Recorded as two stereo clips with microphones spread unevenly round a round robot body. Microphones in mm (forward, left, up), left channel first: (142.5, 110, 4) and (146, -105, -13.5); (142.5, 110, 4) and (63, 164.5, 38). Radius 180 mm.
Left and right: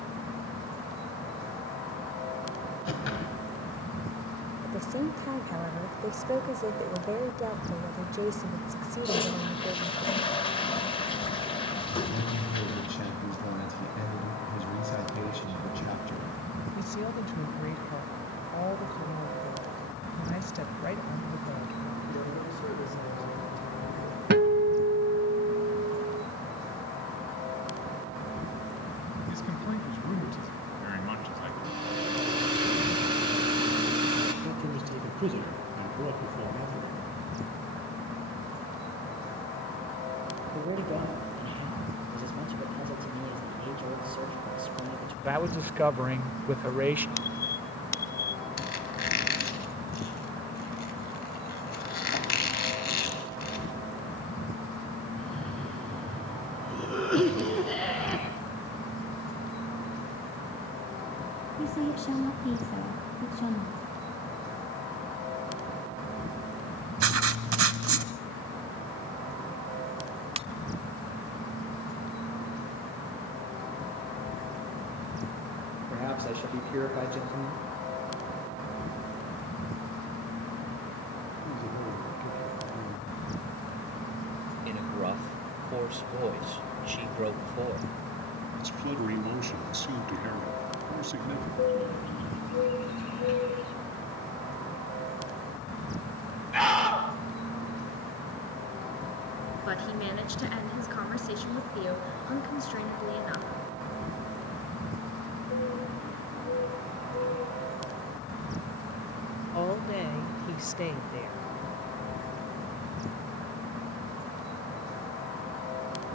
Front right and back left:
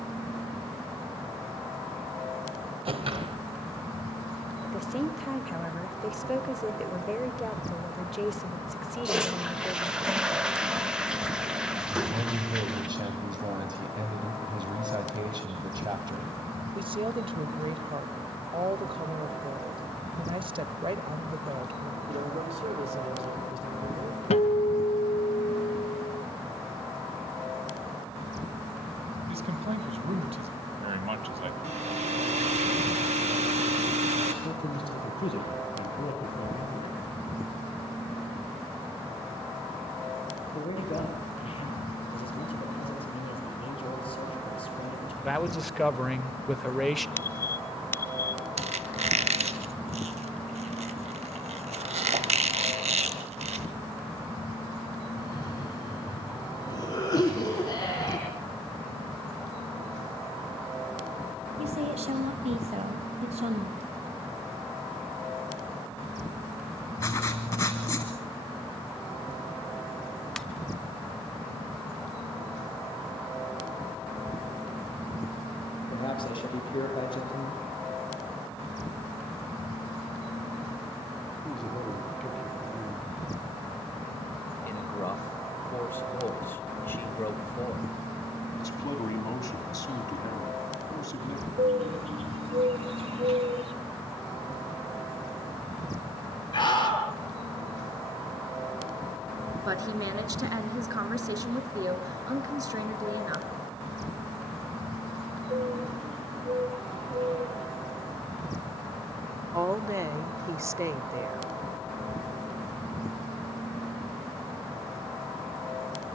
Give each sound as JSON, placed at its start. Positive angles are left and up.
{"t": 2.9, "sound": "a whoosh", "azimuth_deg": 110, "distance_m": 1.5}
{"t": 4.6, "sound": "a woman speaking", "azimuth_deg": -60, "distance_m": 1.1}
{"t": 9.1, "sound": "a toilet flushing", "azimuth_deg": 35, "distance_m": 0.9}
{"t": 11.9, "sound": "a man speaking", "azimuth_deg": 95, "distance_m": 2.5}
{"t": 16.8, "sound": "a woman speaking", "azimuth_deg": 115, "distance_m": 1.2}
{"t": 22.1, "sound": "a man speaking", "azimuth_deg": 130, "distance_m": 5.5}
{"t": 24.3, "sound": "a guitar", "azimuth_deg": -40, "distance_m": 0.8}
{"t": 29.3, "sound": "a man speaking", "azimuth_deg": 125, "distance_m": 2.5}
{"t": 31.6, "sound": "a hair dryer", "azimuth_deg": -165, "distance_m": 1.0}
{"t": 34.4, "sound": "a man speaking", "azimuth_deg": -25, "distance_m": 6.5}
{"t": 40.5, "sound": "a man speaking", "azimuth_deg": -25, "distance_m": 8.0}
{"t": 45.2, "sound": "a man speaking", "azimuth_deg": -35, "distance_m": 0.9}
{"t": 47.2, "sound": "a squeak", "azimuth_deg": 10, "distance_m": 0.9}
{"t": 48.6, "sound": "a squeak", "azimuth_deg": 145, "distance_m": 1.5}
{"t": 55.2, "sound": "a cough", "azimuth_deg": 5, "distance_m": 5.0}
{"t": 61.6, "sound": "a woman speaking", "azimuth_deg": 160, "distance_m": 1.4}
{"t": 67.0, "sound": "writing", "azimuth_deg": -100, "distance_m": 0.5}
{"t": 70.4, "sound": "a ringtone", "azimuth_deg": -75, "distance_m": 0.5}
{"t": 75.9, "sound": "a man speaking", "azimuth_deg": -10, "distance_m": 9.5}
{"t": 81.4, "sound": "a man speaking", "azimuth_deg": 50, "distance_m": 6.5}
{"t": 84.7, "sound": "a man speaking", "azimuth_deg": -60, "distance_m": 1.1}
{"t": 88.6, "sound": "a man speaking", "azimuth_deg": -65, "distance_m": 2.5}
{"t": 91.6, "sound": "a bird", "azimuth_deg": 120, "distance_m": 1.9}
{"t": 96.5, "sound": "a scream", "azimuth_deg": -5, "distance_m": 7.5}
{"t": 99.7, "sound": "a woman speaking", "azimuth_deg": 90, "distance_m": 4.0}
{"t": 105.5, "sound": "a bird", "azimuth_deg": 115, "distance_m": 9.0}
{"t": 109.5, "sound": "a woman speaking", "azimuth_deg": 70, "distance_m": 1.1}